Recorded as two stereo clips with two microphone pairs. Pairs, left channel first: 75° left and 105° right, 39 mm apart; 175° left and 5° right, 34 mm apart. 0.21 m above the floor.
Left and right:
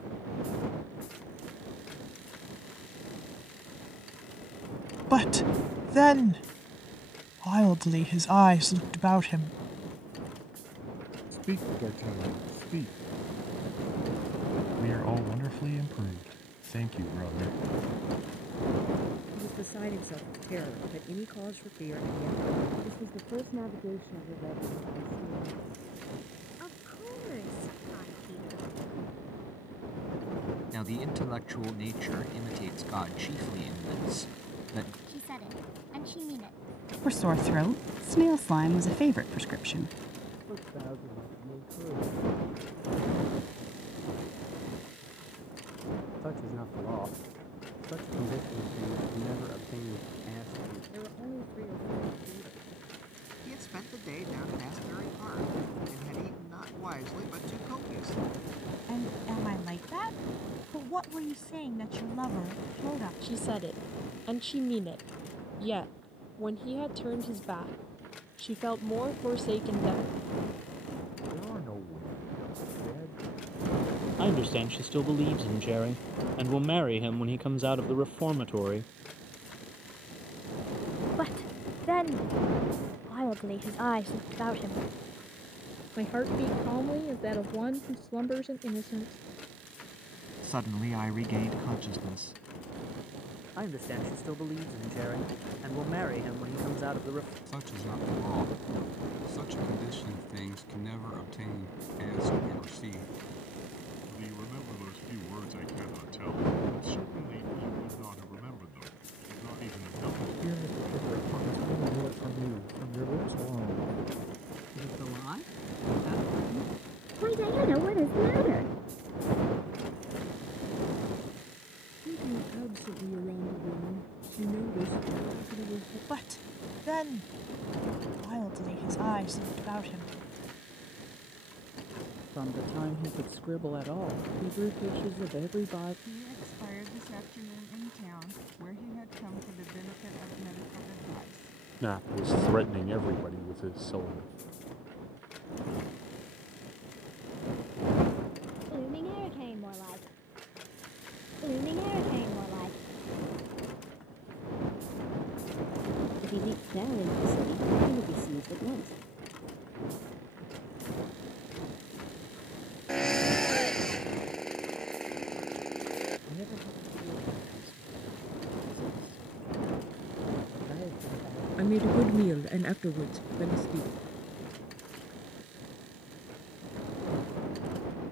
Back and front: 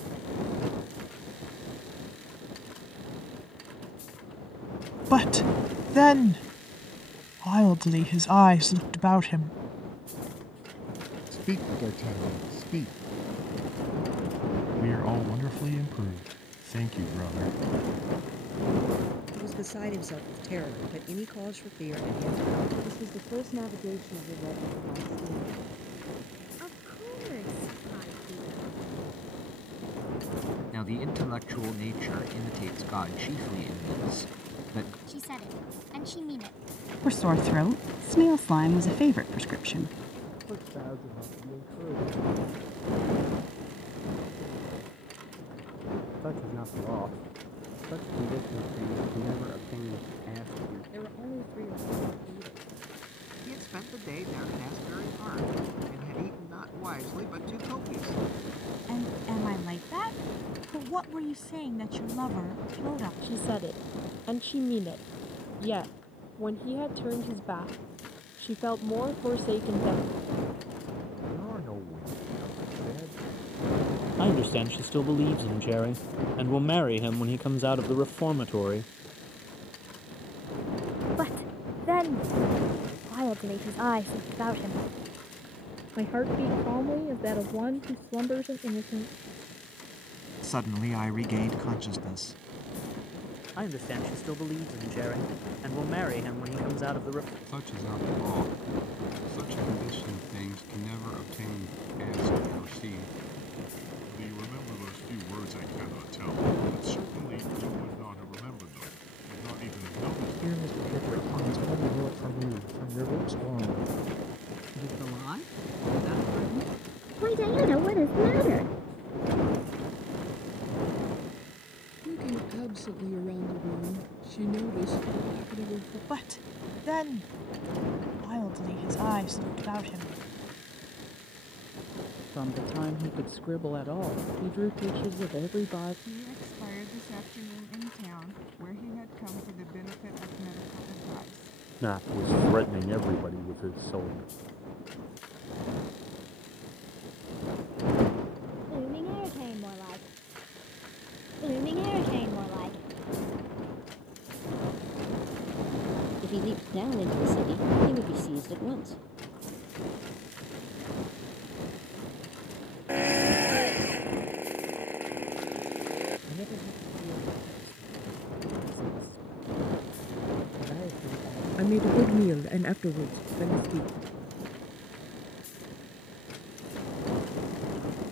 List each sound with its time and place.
5.1 s a woman speaking: 165° left
11.3 s a man speaking: 125° right
14.8 s a man speaking: 90° left
19.4 s a woman speaking: 90° left
22.8 s a woman speaking: 75° right
26.6 s a woman speaking: 10° left
30.7 s a man speaking: 170° left
35.1 s a woman speaking: 85° right
37.0 s a woman speaking: straight behind
40.5 s a man speaking: 105° right
46.2 s a man speaking: 30° right
50.9 s a woman speaking: 150° right
53.5 s a man speaking: 35° right
58.9 s a woman speaking: 115° left
63.2 s a woman speaking: 150° left
71.3 s a man speaking: 80° left
74.2 s a man speaking: 165° right
81.2 s a woman speaking: 5° left
86.0 s a woman speaking: 10° right
90.4 s a man speaking: 105° right
93.6 s a man speaking: 110° right
97.5 s a man speaking: 155° left
104.1 s a man speaking: 110° right
110.4 s a man speaking: 100° right
114.8 s a man speaking: 60° right
117.2 s a woman speaking: 135° right
122.0 s a woman speaking: 95° right
126.1 s a woman speaking: 15° right
132.3 s a woman speaking: 140° right
136.1 s a woman speaking: 150° right
141.8 s a man speaking: 150° left
148.7 s a woman speaking: 35° right
151.4 s a woman speaking: 105° right
156.2 s a woman speaking: 85° left
162.9 s a drill: 5° right
166.3 s a man speaking: 160° right
171.6 s a woman speaking: 175° left